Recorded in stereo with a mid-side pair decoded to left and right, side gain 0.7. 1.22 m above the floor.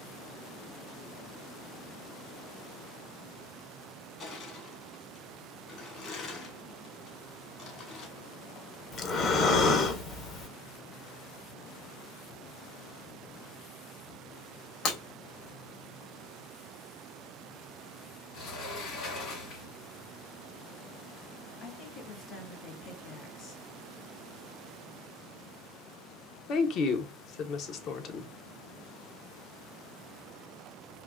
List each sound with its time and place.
4.2 s crushing: 45° left, 2 m
8.9 s breathing: 45° left, 0.9 m
14.8 s breaking glass: 55° left, 1.8 m
18.3 s a sliding door: 50° left, 2.5 m
21.6 s a woman speaking: 50° left, 2.5 m
26.5 s a woman speaking: 50° left, 0.8 m